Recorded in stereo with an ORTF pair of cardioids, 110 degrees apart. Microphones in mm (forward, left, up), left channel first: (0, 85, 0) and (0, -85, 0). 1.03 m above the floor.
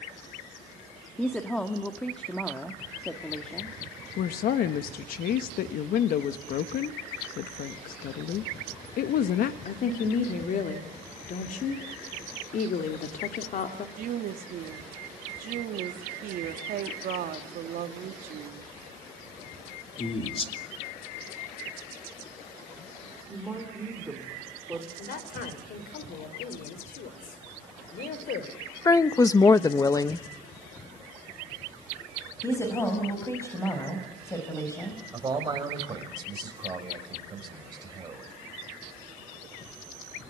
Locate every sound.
1.2 s a woman speaking: 5° left, 1.8 m
4.2 s a woman speaking: 70° left, 1.3 m
9.7 s a woman speaking: 50° left, 2 m
14.0 s a woman speaking: 65° right, 2.0 m
20.0 s a man speaking: 35° left, 3.5 m
23.3 s a woman speaking: 15° right, 3.5 m
25.0 s a man speaking: 65° left, 3.5 m
28.9 s a woman speaking: 20° left, 0.9 m
32.4 s a woman speaking: 15° left, 5 m
35.1 s a man speaking: 25° right, 5.5 m